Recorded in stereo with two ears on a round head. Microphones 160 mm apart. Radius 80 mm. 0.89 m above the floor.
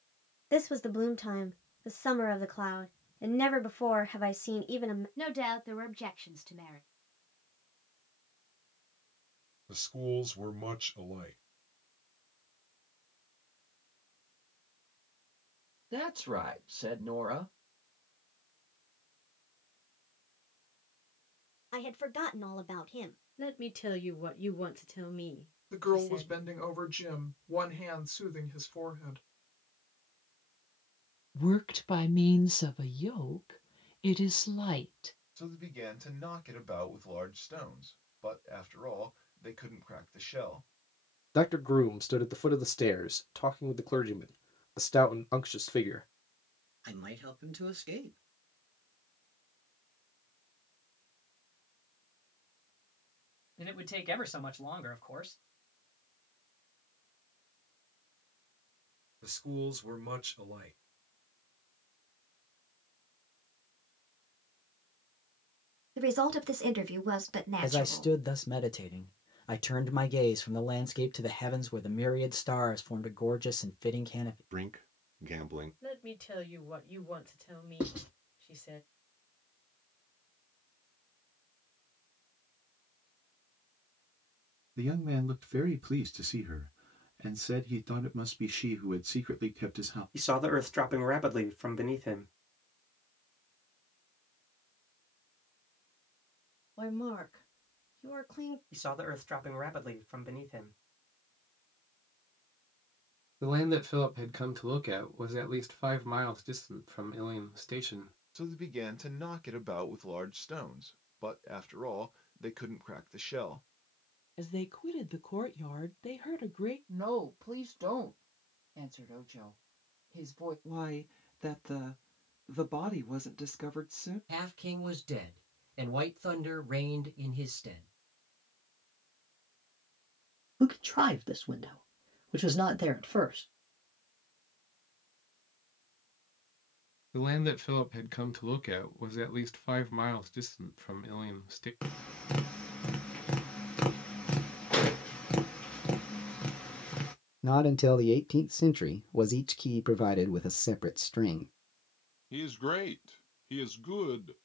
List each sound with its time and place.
0.5 s a woman speaking: 10° left (ahead or behind), 0.9 m
5.2 s a woman speaking: 5° left (ahead or behind), 1.1 m
9.7 s a man speaking: 25° right (ahead or behind), 1.2 m
15.9 s a woman speaking: 25° right (ahead or behind), 1.4 m
21.7 s a woman speaking: 35° left (ahead or behind), 0.8 m
23.4 s a woman speaking: 40° left (ahead or behind), 0.8 m
25.7 s a woman speaking: 10° left (ahead or behind), 1.7 m
31.4 s a woman speaking: 25° left (ahead or behind), 0.7 m
35.4 s a man speaking: 5° left (ahead or behind), 1.8 m
41.4 s a man speaking: 20° left (ahead or behind), 0.6 m
46.8 s a man speaking: 60° right (ahead or behind), 1.1 m
53.6 s a man speaking: 20° left (ahead or behind), 1.5 m
59.2 s a man speaking: 60° right (ahead or behind), 1.5 m
66.0 s a woman speaking: 65° right (ahead or behind), 1.2 m
67.6 s a man speaking: 20° left (ahead or behind), 0.6 m
74.5 s a man speaking: 40° right (ahead or behind), 0.7 m
75.8 s a woman speaking: 5° left (ahead or behind), 1.6 m
77.8 s writing: 10° right (ahead or behind), 1.3 m
84.8 s a man speaking: 55° right (ahead or behind), 1.9 m
90.1 s a man speaking: centre (ahead or behind), 1.4 m
96.8 s a woman speaking: 20° left (ahead or behind), 1.4 m
98.7 s a man speaking: 5° right (ahead or behind), 1.7 m
103.4 s a man speaking: 20° right (ahead or behind), 1.0 m
108.3 s a man speaking: 5° right (ahead or behind), 0.7 m
114.4 s a woman speaking: 30° left (ahead or behind), 0.7 m
116.9 s a woman speaking: 15° right (ahead or behind), 1.4 m
120.7 s a woman speaking: 5° right (ahead or behind), 1.0 m
124.3 s a man speaking: 55° right (ahead or behind), 1.7 m
130.6 s a man speaking: 25° right (ahead or behind), 1.1 m
137.1 s a man speaking: 50° left (ahead or behind), 0.6 m
141.8 s tapping: 5° left (ahead or behind), 0.5 m
147.4 s a man speaking: 25° left (ahead or behind), 0.5 m
152.3 s a man speaking: 30° left (ahead or behind), 0.6 m